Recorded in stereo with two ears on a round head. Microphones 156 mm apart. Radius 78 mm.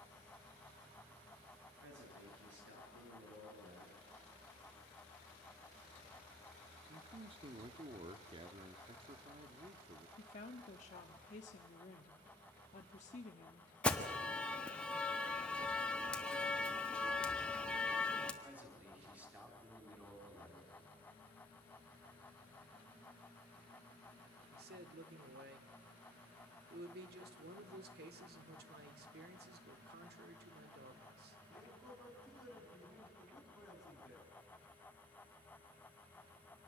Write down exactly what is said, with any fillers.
Presently he stopped in the middle of the road. He's been looking work, gathering petrified wood for the... He found Beauchamp pacing the room. On perceiving him... Presently he stopped in the middle of the road. He said, looking away, "It would be just one of those cases in which my experiences go contrary to my dogmas."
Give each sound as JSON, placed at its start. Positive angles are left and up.
{"t": 1.8, "sound": "a man speaking", "side_deg": -75, "distance_m": 9.0}
{"t": 6.9, "sound": "a man speaking", "side_deg": -30, "distance_m": 1.2}
{"t": 10.2, "sound": "a woman speaking", "side_deg": 40, "distance_m": 1.0}
{"t": 13.8, "sound": "an alarm", "side_deg": 5, "distance_m": 1.4}
{"t": 18.4, "sound": "a man speaking", "side_deg": -10, "distance_m": 4.5}
{"t": 24.5, "sound": "a man speaking", "side_deg": -60, "distance_m": 1.8}
{"t": 31.5, "sound": "a man speaking", "side_deg": -5, "distance_m": 6.0}